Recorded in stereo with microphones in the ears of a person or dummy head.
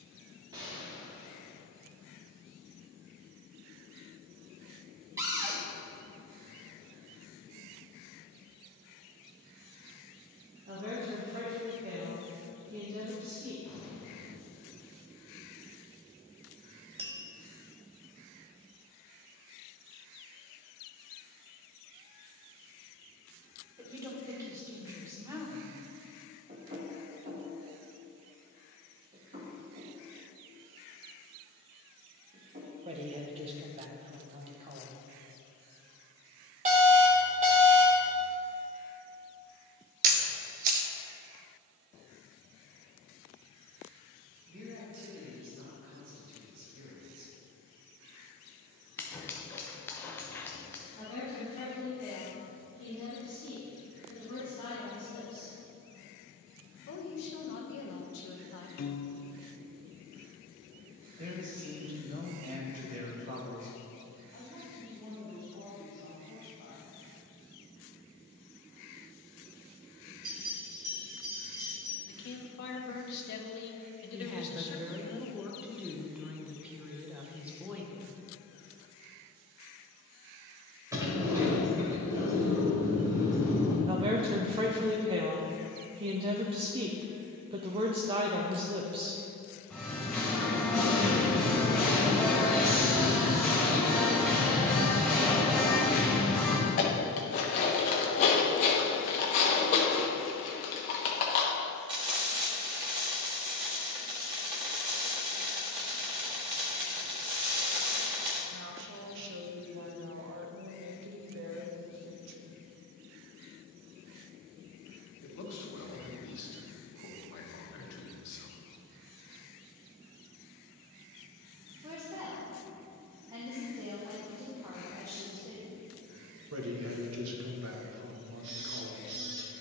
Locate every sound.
0.5 s a gunshot: 15° right (ahead or behind), 1.2 m
5.2 s a cupboard door: 15° right (ahead or behind), 1.3 m
10.7 s a woman speaking: 50° right (ahead or behind), 1.4 m
13.6 s an explosion: 10° left (ahead or behind), 2.5 m
17.0 s tapping: 30° right (ahead or behind), 0.6 m
23.8 s a woman speaking: 20° right (ahead or behind), 1.7 m
26.5 s knocking: 50° right (ahead or behind), 2.0 m
32.9 s a man speaking: 35° right (ahead or behind), 1.1 m
36.6 s an alarm: 40° right (ahead or behind), 1.8 m
40.0 s a camera shutter: 50° right (ahead or behind), 0.9 m
44.5 s a man speaking: 70° right (ahead or behind), 3 m
49.0 s scissors: 15° left (ahead or behind), 0.6 m
51.0 s a woman speaking: 25° left (ahead or behind), 2.5 m
56.9 s a woman speaking: 65° left (ahead or behind), 1.5 m
58.8 s a piano: 50° left (ahead or behind), 0.6 m
61.2 s a man speaking: 40° right (ahead or behind), 1.8 m
64.3 s a woman speaking: 20° right (ahead or behind), 2.5 m
70.2 s keys jangling: 50° right (ahead or behind), 3 m
72.0 s a man speaking: 65° left (ahead or behind), 1.4 m
74.1 s a woman speaking: 10° right (ahead or behind), 0.9 m
80.9 s a sliding door: 15° right (ahead or behind), 2 m
83.9 s a woman speaking: 25° right (ahead or behind), 0.6 m
89.7 s singing: 5° left (ahead or behind), 1.5 m
96.7 s dishes clattering: 50° left (ahead or behind), 1.3 m
101.9 s frying: 25° right (ahead or behind), 1.7 m
108.5 s a woman speaking: 65° right (ahead or behind), 0.9 m
115.2 s a man speaking: 70° left (ahead or behind), 1.8 m
121.8 s a woman speaking: 20° right (ahead or behind), 1.0 m
126.5 s a man speaking: 85° right, 1.2 m
128.4 s a phone buzzing: 70° right (ahead or behind), 1.4 m